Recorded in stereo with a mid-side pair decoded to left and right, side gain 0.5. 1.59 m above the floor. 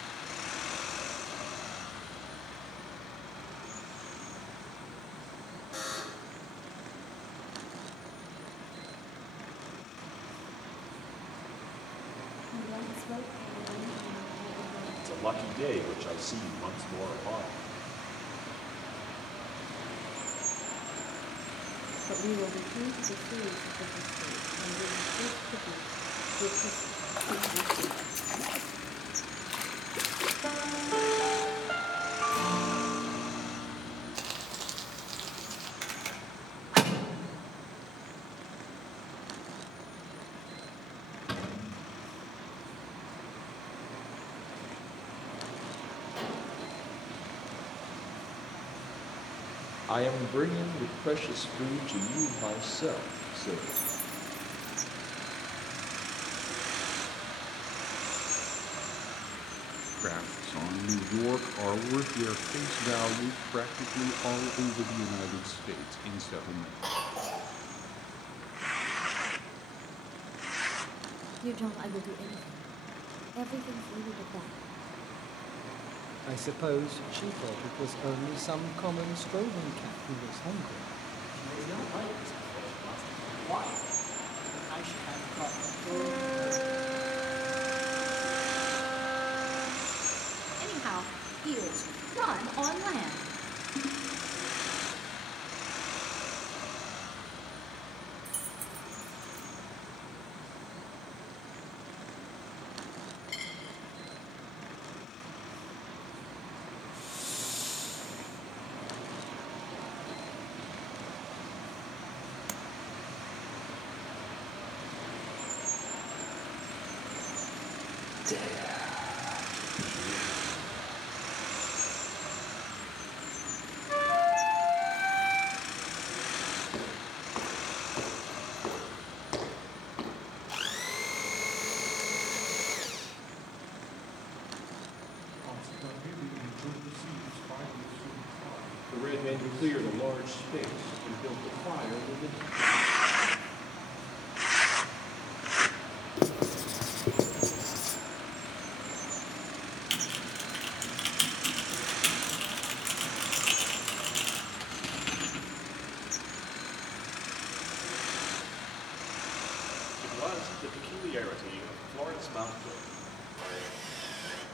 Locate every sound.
5.7 s a buzzer: 40° left, 2.5 m
12.5 s a woman speaking: 55° left, 3 m
15.0 s a man speaking: 25° right, 3 m
22.1 s a woman speaking: 65° left, 0.6 m
27.2 s a splash: 40° left, 0.7 m
30.4 s a piano: 15° right, 1.9 m
32.3 s a guitar: 55° left, 4 m
34.1 s crumpling: 55° right, 1.2 m
35.8 s a rattle: 55° right, 1.6 m
41.3 s a cupboard door: 5° right, 4.5 m
46.1 s dishes clattering: straight ahead, 4.5 m
49.9 s a man speaking: 10° left, 1.3 m
53.7 s keys jangling: 25° right, 3 m
60.0 s a man speaking: 55° left, 0.6 m
66.8 s a cough: 5° left, 1.6 m
68.4 s tearing paper: 5° left, 0.7 m
71.4 s a woman speaking: 40° right, 0.8 m
76.3 s a man speaking: 60° right, 0.7 m
81.3 s a man speaking: 50° left, 4 m
83.4 s a man speaking: straight ahead, 3.5 m
85.9 s a flute: 10° right, 1.4 m
90.6 s a woman speaking: 40° right, 1.2 m
93.8 s a ringtone: 20° left, 1.9 m
98.2 s keys jangling: 45° right, 1.5 m
103.3 s a dropped coin: 70° left, 5 m
106.9 s a hiss: 20° left, 3.5 m
112.5 s tapping: 40° right, 0.5 m
118.3 s whispering: straight ahead, 2 m
123.9 s a flute: 55° left, 2.5 m
126.7 s footsteps: 65° left, 5 m
130.5 s a blender: 25° left, 0.8 m
135.4 s a man speaking: 60° right, 2.5 m
138.9 s a man speaking: 25° left, 3 m
142.4 s tearing paper: 10° left, 0.6 m
146.2 s writing: 55° left, 0.7 m
149.9 s typing on a keyboard: straight ahead, 1.4 m
154.5 s a squeak: 25° left, 3 m
160.0 s a man speaking: 10° left, 3 m
163.4 s sawing: 30° right, 2.5 m